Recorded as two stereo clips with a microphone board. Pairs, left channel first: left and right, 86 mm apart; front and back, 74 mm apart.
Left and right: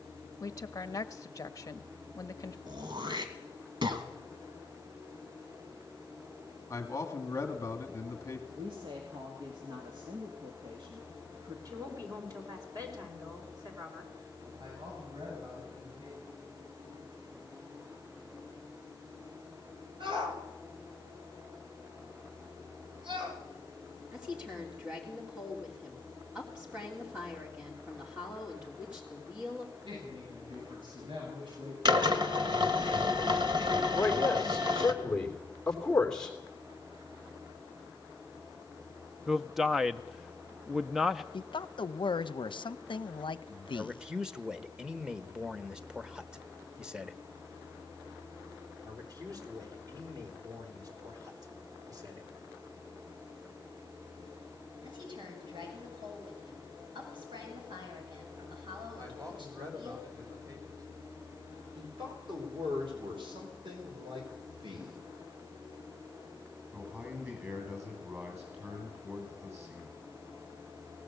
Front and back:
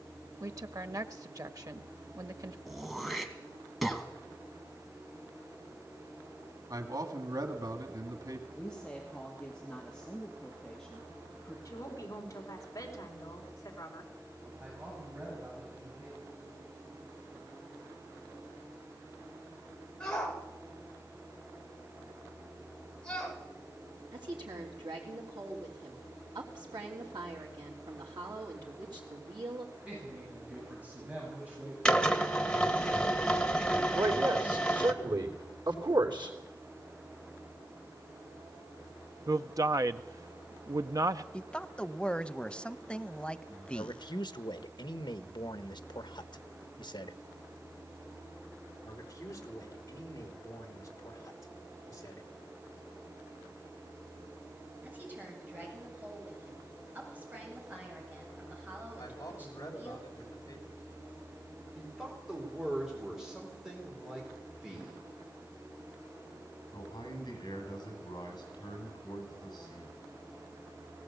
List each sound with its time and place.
0.4 s a woman speaking: 140° left, 1.2 m
2.7 s throat clearing: 90° right, 2 m
6.7 s a man speaking: 145° left, 2 m
8.6 s a woman speaking: 80° right, 2.5 m
11.7 s a woman speaking: 50° right, 4 m
14.6 s a man speaking: 115° right, 9 m
20.0 s a shout: 80° right, 4 m
24.1 s a woman speaking: 165° right, 3.5 m
29.8 s a woman speaking: 110° right, 10 m
31.9 s a drill: 80° right, 2.0 m
33.9 s a man speaking: 175° left, 3 m
39.3 s a man speaking: 175° right, 0.8 m
41.3 s a man speaking: 75° left, 0.7 m
43.7 s a man speaking: 10° right, 1.1 m
48.8 s a man speaking: 45° right, 3.5 m
54.8 s a woman speaking: 110° right, 8.5 m
59.0 s a man speaking: 45° right, 4.5 m
61.8 s a man speaking: 100° right, 4.5 m
66.7 s a man speaking: 30° right, 9.5 m